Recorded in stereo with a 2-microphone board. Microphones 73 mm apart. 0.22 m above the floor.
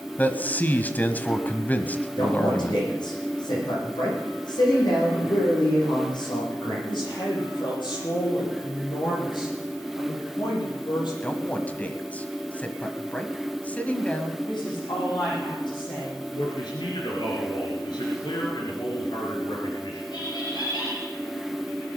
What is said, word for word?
That C stands for convinced. Don't go to Dickens, said Button-Bright, sitting down wearily among the soft grain. His head felt swollen and enormous. On the point of burst. Don't want to Dickens, said Button-Bright, sitting down. This is all I have to say. What is needed above all is a clear and wholehearted recognition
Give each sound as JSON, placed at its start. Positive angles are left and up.
{"t": 0.2, "sound": "a man speaking", "side_deg": 25, "distance_m": 1.0}
{"t": 2.2, "sound": "a man speaking", "side_deg": 75, "distance_m": 10.0}
{"t": 6.9, "sound": "a woman speaking", "side_deg": 80, "distance_m": 7.5}
{"t": 11.2, "sound": "a man speaking", "side_deg": 20, "distance_m": 1.3}
{"t": 14.5, "sound": "a woman speaking", "side_deg": 80, "distance_m": 8.0}
{"t": 16.3, "sound": "a man speaking", "side_deg": 70, "distance_m": 3.5}
{"t": 20.1, "sound": "laughter", "side_deg": 70, "distance_m": 3.5}